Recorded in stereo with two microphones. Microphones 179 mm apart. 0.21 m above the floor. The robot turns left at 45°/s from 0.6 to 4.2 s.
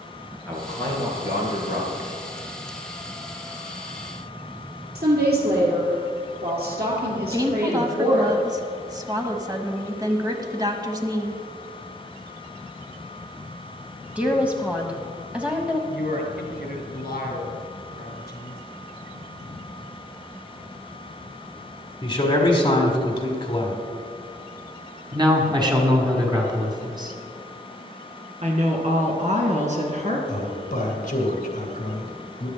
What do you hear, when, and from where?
0.5 s a man speaking: 165° left, 3 m; by 2.1 s 100° left, 3 m
5.0 s a woman speaking: 70° right (ahead or behind), 3.5 m
7.3 s a woman speaking: 20° right (ahead or behind), 1.0 m
14.2 s a woman speaking: 5° right (ahead or behind), 1.3 m
15.9 s a man speaking: 65° left (ahead or behind), 3 m
22.0 s a man speaking: 25° left (ahead or behind), 1.6 m
25.1 s a man speaking: 25° right (ahead or behind), 1.7 m
28.4 s a woman speaking: 45° right (ahead or behind), 2 m
30.3 s a man speaking: 50° left (ahead or behind), 2.5 m